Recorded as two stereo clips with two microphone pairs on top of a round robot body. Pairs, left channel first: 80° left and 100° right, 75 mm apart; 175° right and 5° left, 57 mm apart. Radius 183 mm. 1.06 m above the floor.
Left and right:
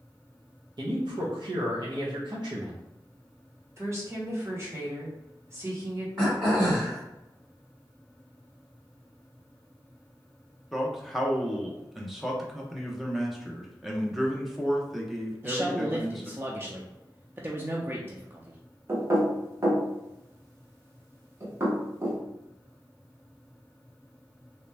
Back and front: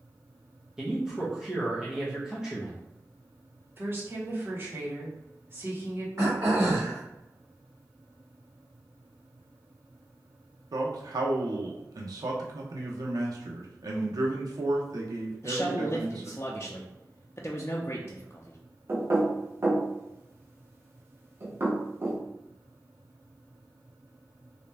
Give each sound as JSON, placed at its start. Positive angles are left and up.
{"t": 0.8, "sound": "a man speaking", "azimuth_deg": -75, "distance_m": 0.9}
{"t": 3.8, "sound": "a woman speaking", "azimuth_deg": -50, "distance_m": 1.9}
{"t": 6.2, "sound": "throat clearing", "azimuth_deg": -20, "distance_m": 1.2}
{"t": 10.7, "sound": "a man speaking", "azimuth_deg": -10, "distance_m": 0.8}
{"t": 15.4, "sound": "a man speaking", "azimuth_deg": -150, "distance_m": 0.7}
{"t": 18.9, "sound": "knocking", "azimuth_deg": -45, "distance_m": 0.9}